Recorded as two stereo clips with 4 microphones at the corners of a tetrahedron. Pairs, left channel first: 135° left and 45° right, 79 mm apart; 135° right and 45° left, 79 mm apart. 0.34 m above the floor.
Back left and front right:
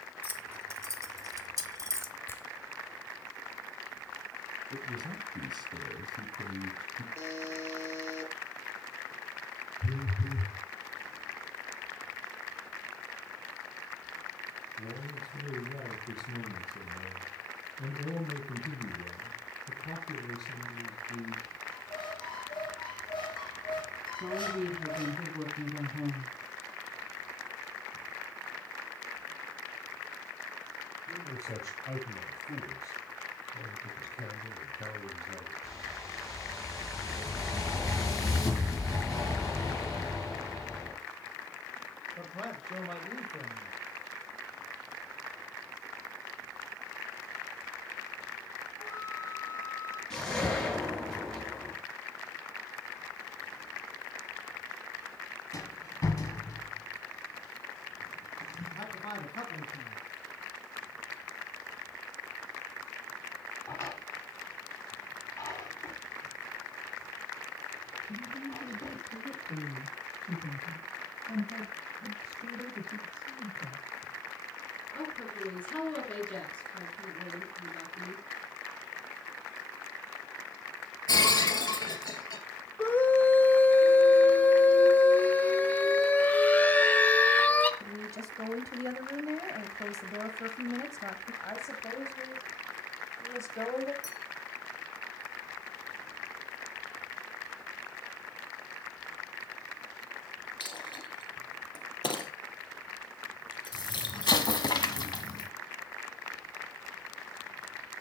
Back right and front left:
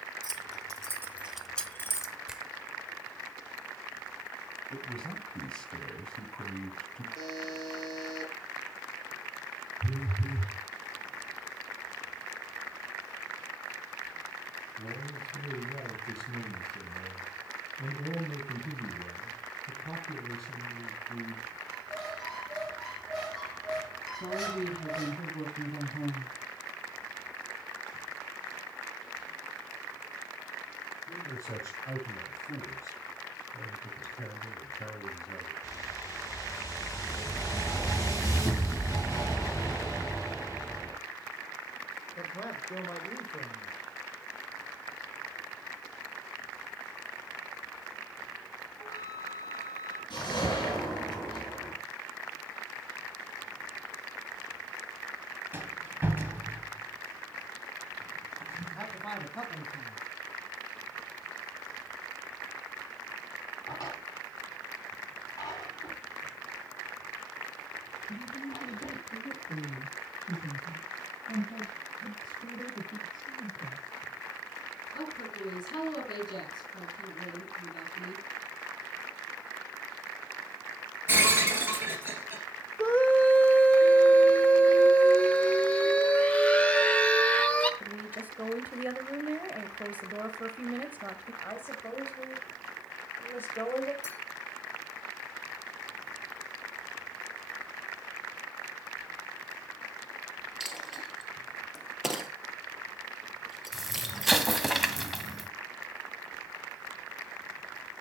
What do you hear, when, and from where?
0.2 s keys jangling: 20° left, 2 m; by 2.1 s 95° right, 1.6 m
2.3 s a finger snap: 120° left, 1.2 m
4.7 s a man speaking: 55° right, 2.5 m
7.2 s a buzzer: 100° right, 4.5 m
9.8 s a phone buzzing: 160° left, 4 m
14.8 s a man speaking: 140° left, 3 m
21.7 s a squeak: 140° left, 7 m
24.2 s a woman speaking: 120° right, 3 m
31.1 s a man speaking: straight behind, 6.5 m
35.6 s a whoosh: straight behind, 7 m
42.2 s a man speaking: 145° right, 1.5 m
48.8 s a flute: 170° right, 8 m
50.1 s a whoosh: 145° right, 5.5 m
55.5 s a rattle: 105° left, 1.7 m
58.7 s a man speaking: 150° left, 2.5 m
63.7 s a drawer: 170° right, 8 m
68.1 s a woman speaking: straight behind, 6 m
74.9 s a woman speaking: 150° right, 4.5 m
81.1 s breaking glass: 110° left, 2 m
82.8 s a scream: 170° left, 1.3 m
87.8 s a woman speaking: 15° right, 1.4 m
91.4 s a woman speaking: 170° left, 2 m
94.0 s a clink: 170° left, 4 m
100.6 s a dropped coin: 130° left, 1.6 m
103.7 s an explosion: 130° left, 1.3 m